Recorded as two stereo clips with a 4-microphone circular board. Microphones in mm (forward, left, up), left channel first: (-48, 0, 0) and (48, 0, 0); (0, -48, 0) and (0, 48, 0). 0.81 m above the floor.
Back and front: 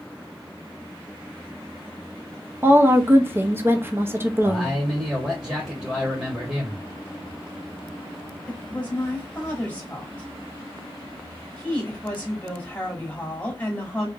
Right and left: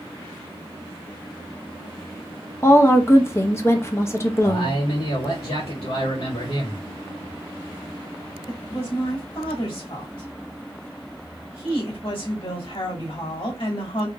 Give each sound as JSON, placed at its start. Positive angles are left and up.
{"t": 2.6, "sound": "a woman speaking", "azimuth_deg": -50, "distance_m": 0.8}
{"t": 4.4, "sound": "a man speaking", "azimuth_deg": -80, "distance_m": 2.0}
{"t": 8.5, "sound": "a woman speaking", "azimuth_deg": -105, "distance_m": 2.0}